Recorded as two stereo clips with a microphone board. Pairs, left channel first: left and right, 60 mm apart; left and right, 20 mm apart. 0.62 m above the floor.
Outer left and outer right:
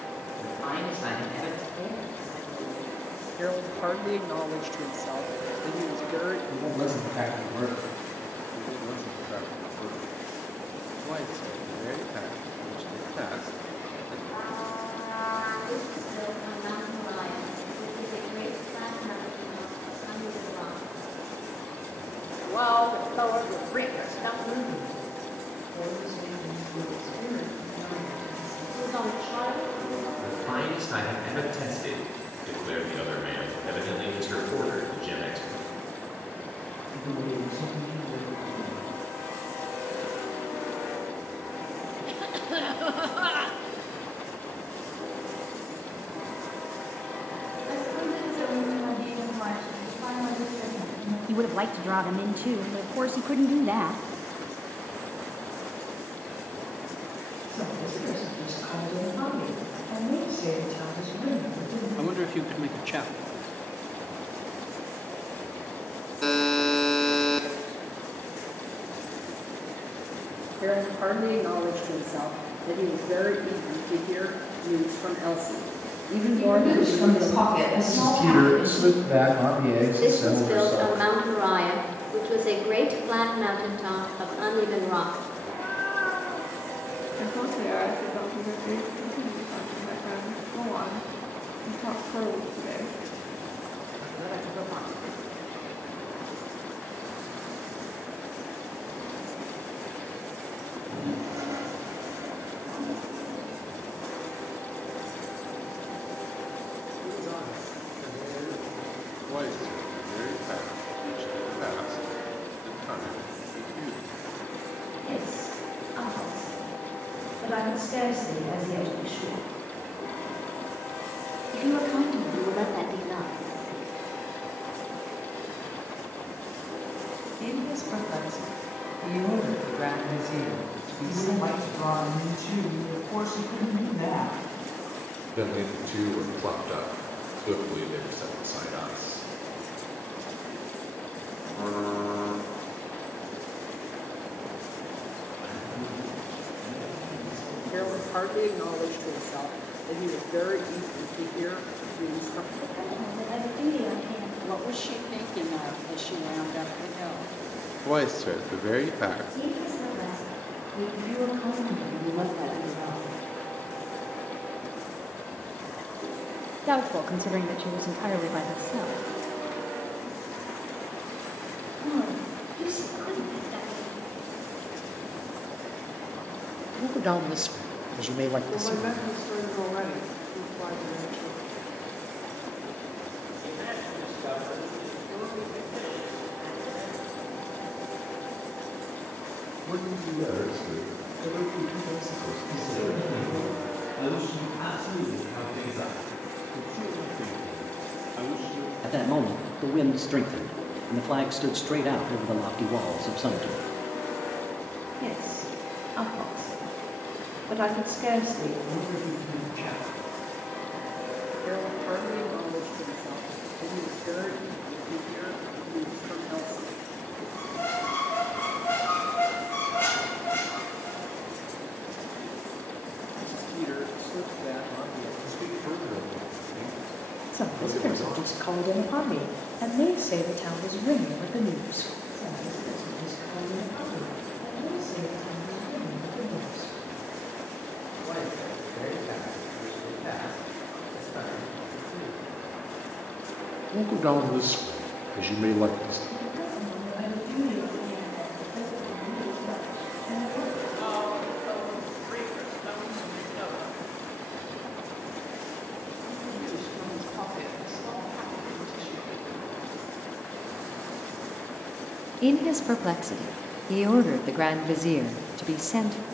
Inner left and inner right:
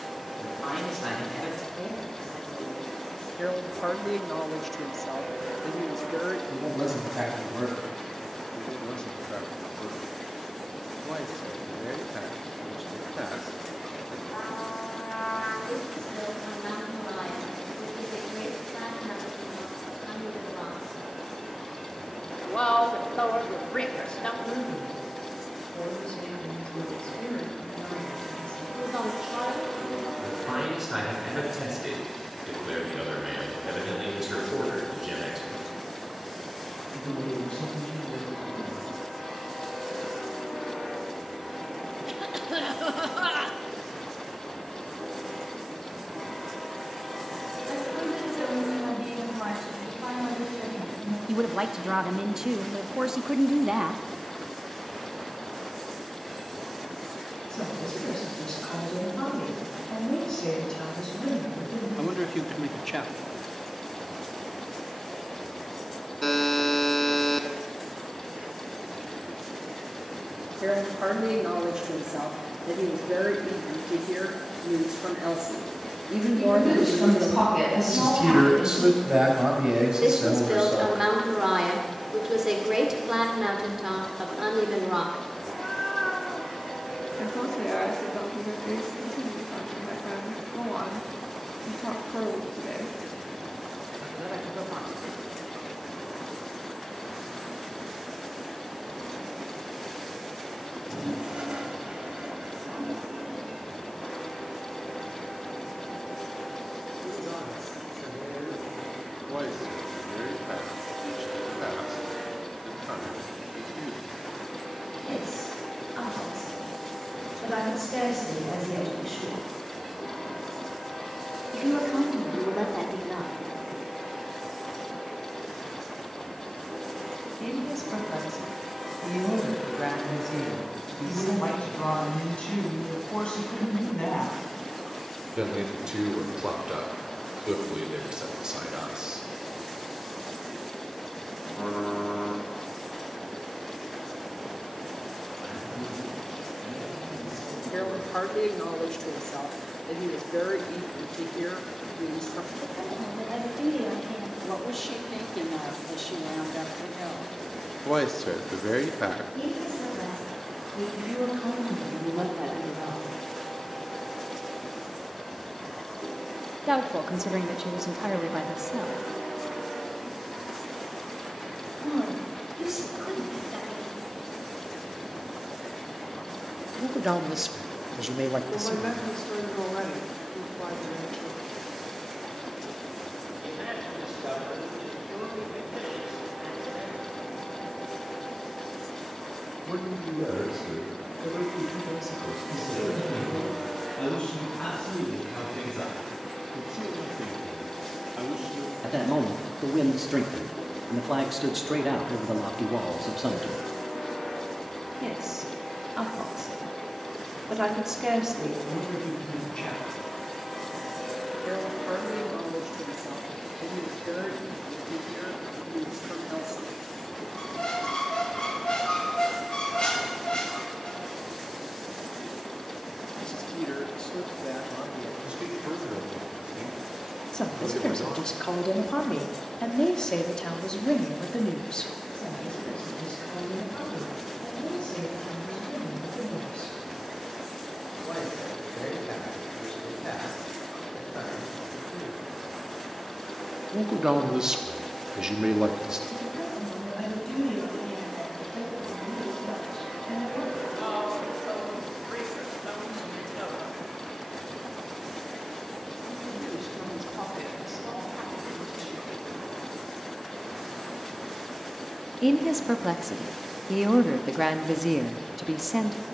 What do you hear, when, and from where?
0.4 s a man speaking: 25° left (ahead or behind), 6.5 m
1.7 s a woman speaking: 45° left (ahead or behind), 7 m
3.4 s a woman speaking: 5° left (ahead or behind), 0.7 m
6.5 s a man speaking: 15° right (ahead or behind), 3.5 m
8.5 s a man speaking: 40° left (ahead or behind), 1.4 m
11.0 s a man speaking: 15° right (ahead or behind), 0.9 m
14.3 s a trumpet: 75° left (ahead or behind), 2.5 m
15.7 s a woman speaking: 45° left (ahead or behind), 5.5 m
22.4 s a woman speaking: 55° left (ahead or behind), 1.2 m
24.4 s a woman speaking: 70° left (ahead or behind), 3.5 m
28.7 s a woman speaking: 15° right (ahead or behind), 1.4 m
30.2 s a man speaking: 5° right (ahead or behind), 6 m
36.9 s a man speaking: 65° left (ahead or behind), 8 m
42.1 s a cough: 20° right (ahead or behind), 0.6 m
47.7 s a woman speaking: 15° right (ahead or behind), 4 m
51.3 s a woman speaking: 30° right (ahead or behind), 0.6 m
57.5 s a woman speaking: 30° left (ahead or behind), 6.5 m
62.0 s a man speaking: centre (ahead or behind), 0.9 m
66.2 s a buzzer: 5° left (ahead or behind), 1.0 m
70.6 s a woman speaking: 40° right (ahead or behind), 1.4 m
76.4 s a woman speaking: 5° left (ahead or behind), 3.5 m
77.8 s a man speaking: 35° right (ahead or behind), 4 m
80.0 s a woman speaking: 25° right (ahead or behind), 2 m
85.3 s a cat meowing: 20° left (ahead or behind), 5 m
87.2 s a woman speaking: 30° left (ahead or behind), 1.3 m
94.0 s a man speaking: 60° right (ahead or behind), 2.5 m
100.7 s a toilet flushing: 75° right (ahead or behind), 1.4 m
107.0 s a man speaking: 5° left (ahead or behind), 2 m
109.3 s a man speaking: 10° right (ahead or behind), 1.5 m
115.0 s a woman speaking: 15° left (ahead or behind), 6.5 m
121.5 s a woman speaking: 5° right (ahead or behind), 1.7 m
127.4 s a woman speaking: centre (ahead or behind), 3.5 m
131.1 s a woman speaking: 80° left, 4 m
135.4 s a man speaking: 40° right (ahead or behind), 2 m
141.5 s typing on a keyboard: 80° left, 8 m
145.4 s a man speaking: 20° left (ahead or behind), 6.5 m
147.7 s a woman speaking: 35° left (ahead or behind), 1.3 m
152.5 s a woman speaking: 25° right (ahead or behind), 3.5 m
154.4 s a woman speaking: 10° left (ahead or behind), 1.6 m
157.8 s a man speaking: 5° left (ahead or behind), 0.8 m
159.3 s a woman speaking: 85° left, 8 m
161.0 s a woman speaking: 55° right (ahead or behind), 1.9 m
166.7 s a woman speaking: 25° right (ahead or behind), 0.9 m
171.8 s a woman speaking: 20° right (ahead or behind), 3 m
176.8 s a man speaking: 15° right (ahead or behind), 0.8 m
178.5 s a woman speaking: 30° left (ahead or behind), 2 m
183.4 s a man speaking: 40° right (ahead or behind), 3 m
189.7 s a man speaking: 15° right (ahead or behind), 3 m
192.5 s a man speaking: 75° left (ahead or behind), 5.5 m
196.5 s a man speaking: 40° right (ahead or behind), 1.5 m
198.8 s a man speaking: 5° right (ahead or behind), 1.1 m
205.0 s a woman speaking: 30° right (ahead or behind), 1.7 m
208.7 s a man speaking: 75° left (ahead or behind), 5.5 m
211.4 s a woman speaking: 25° right (ahead or behind), 1.2 m
217.3 s a squeak: 45° left (ahead or behind), 2.0 m
223.2 s a man speaking: 35° left (ahead or behind), 1.1 m
225.2 s a man speaking: 65° right (ahead or behind), 2.0 m
227.3 s a woman speaking: 40° left (ahead or behind), 1.1 m
232.1 s a woman speaking: 80° left, 7.5 m
238.0 s a man speaking: 45° left (ahead or behind), 3.5 m
243.7 s a man speaking: 35° right (ahead or behind), 1.2 m
246.1 s a woman speaking: 40° left (ahead or behind), 6 m
250.6 s a woman speaking: 10° left (ahead or behind), 2.5 m
256.1 s a woman speaking: 15° right (ahead or behind), 1.8 m
262.2 s a woman speaking: 5° right (ahead or behind), 0.7 m